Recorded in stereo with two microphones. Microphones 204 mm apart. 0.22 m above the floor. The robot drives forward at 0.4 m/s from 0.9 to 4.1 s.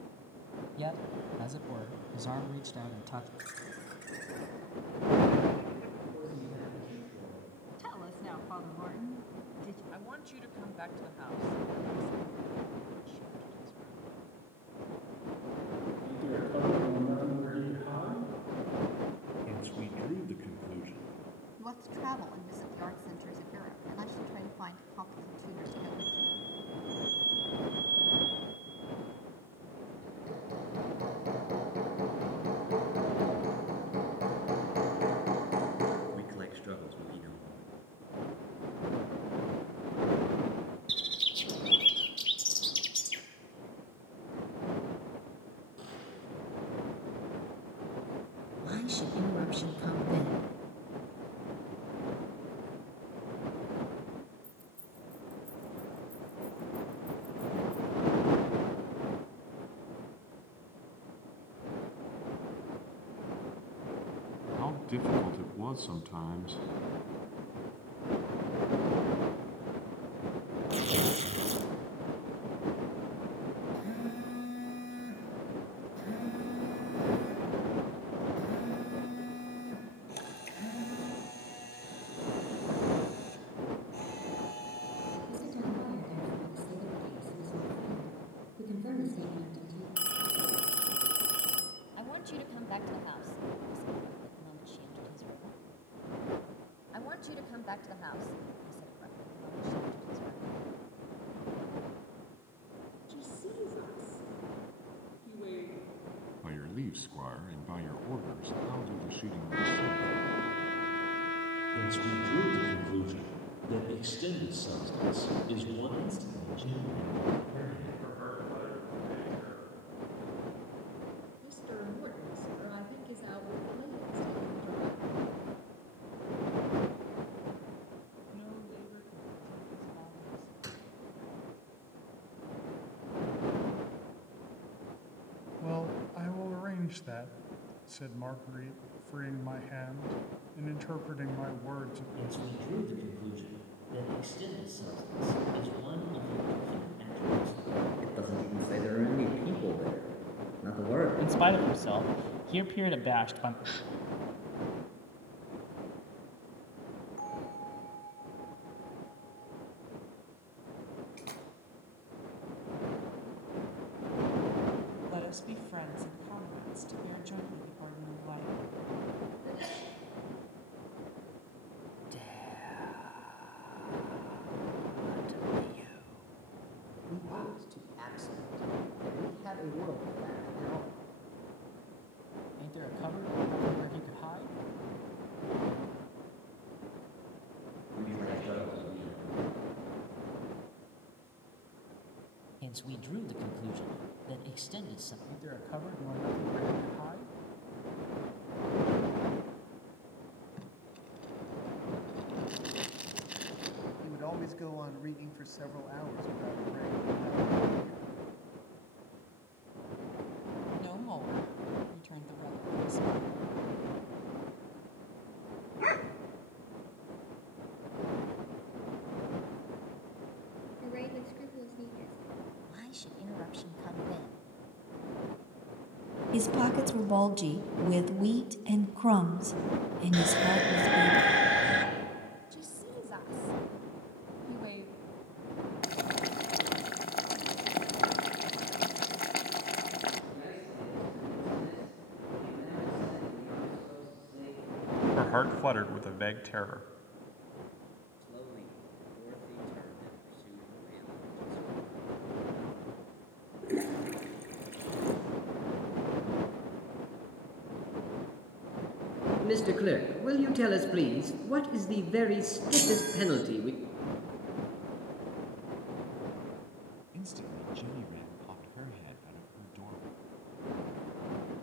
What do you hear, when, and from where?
0.8 s a man speaking: 20° right (ahead or behind), 1.0 m; by 3.3 s 15° right (ahead or behind), 1.5 m
3.4 s laughter: 55° left (ahead or behind), 2 m; by 5.9 s 60° left (ahead or behind), 2 m
6.0 s a man speaking: 80° right, 8.5 m
7.8 s a woman speaking: 5° left (ahead or behind), 1.8 m
9.9 s a woman speaking: centre (ahead or behind), 1.0 m
16.1 s a man speaking: 40° right (ahead or behind), 9.5 m
19.5 s a man speaking: 10° left (ahead or behind), 4 m
21.6 s a woman speaking: 15° right (ahead or behind), 1.3 m
25.7 s a fire alarm: 20° right (ahead or behind), 6.5 m
30.0 s hammering: 40° right (ahead or behind), 6 m
36.1 s a man speaking: 65° right (ahead or behind), 3 m
40.9 s a bird: 70° left (ahead or behind), 1.1 m
45.8 s a gunshot: 75° right (ahead or behind), 7.5 m
48.6 s a woman speaking: 55° right (ahead or behind), 2.5 m
54.4 s keys jangling: 20° right (ahead or behind), 6.5 m
64.6 s a man speaking: 5° right (ahead or behind), 1.7 m
70.7 s tearing paper: 30° right (ahead or behind), 1.0 m
73.7 s a phone buzzing: 60° left (ahead or behind), 6.5 m
80.1 s a camera shutter: 50° left (ahead or behind), 3 m
85.3 s a woman speaking: 45° right (ahead or behind), 9 m
90.0 s a phone ringing: 5° right (ahead or behind), 0.5 m
92.0 s a woman speaking: 30° left (ahead or behind), 1.4 m
96.9 s a woman speaking: 15° left (ahead or behind), 1.1 m
103.1 s a woman speaking: 60° left (ahead or behind), 6.5 m
106.4 s a man speaking: 10° right (ahead or behind), 1.1 m
109.5 s a trumpet: 60° left (ahead or behind), 2 m
111.8 s a man speaking: 80° left, 7 m
116.0 s a man speaking: 75° left (ahead or behind), 7.5 m
118.0 s a man speaking: 85° right, 9.5 m
121.4 s a woman speaking: 25° right (ahead or behind), 3.5 m
128.3 s a woman speaking: 30° left (ahead or behind), 1.1 m
130.6 s a gunshot: 15° right (ahead or behind), 1.1 m
135.6 s a man speaking: centre (ahead or behind), 0.9 m
142.2 s a man speaking: 70° right (ahead or behind), 7 m
148.0 s a man speaking: 10° left (ahead or behind), 4 m
151.2 s a man speaking: 30° left (ahead or behind), 1.1 m
153.6 s a gasp: 60° right (ahead or behind), 1.0 m
157.2 s a bell: 60° right (ahead or behind), 5 m
161.2 s a splash: 50° right (ahead or behind), 1.2 m
165.1 s a woman speaking: 30° right (ahead or behind), 1.7 m
169.4 s a sneeze: 75° right (ahead or behind), 4 m
172.1 s whispering: 10° left (ahead or behind), 1.2 m
177.1 s a man speaking: 10° right (ahead or behind), 5 m
182.6 s a man speaking: 25° left (ahead or behind), 1.3 m
187.9 s a man speaking: 70° right (ahead or behind), 9.5 m
192.6 s a man speaking: 25° left (ahead or behind), 1.3 m
195.3 s a man speaking: 15° left (ahead or behind), 1.6 m
200.6 s tape being pulled: 5° right (ahead or behind), 1.1 m
204.0 s a man speaking: 15° left (ahead or behind), 1.1 m
210.8 s a woman speaking: 25° left (ahead or behind), 1.6 m
215.8 s a dog barking: 50° left (ahead or behind), 0.5 m
220.8 s a woman speaking: 45° left (ahead or behind), 4.5 m
222.7 s a woman speaking: centre (ahead or behind), 1.2 m
226.3 s a woman speaking: 30° right (ahead or behind), 1.1 m
230.1 s a shout: 70° right (ahead or behind), 3 m
232.5 s a woman speaking: 20° right (ahead or behind), 1.0 m
235.8 s boiling: 45° left (ahead or behind), 0.6 m
240.3 s a man speaking: 75° right (ahead or behind), 8.5 m
245.2 s a man speaking: 10° left (ahead or behind), 1.0 m
248.2 s a man speaking: 45° left (ahead or behind), 3.5 m
253.6 s a toilet flushing: 10° right (ahead or behind), 3 m
259.3 s a man speaking: 5° right (ahead or behind), 2.5 m
262.7 s a chime: 45° right (ahead or behind), 0.8 m
267.1 s a man speaking: 30° right (ahead or behind), 1.1 m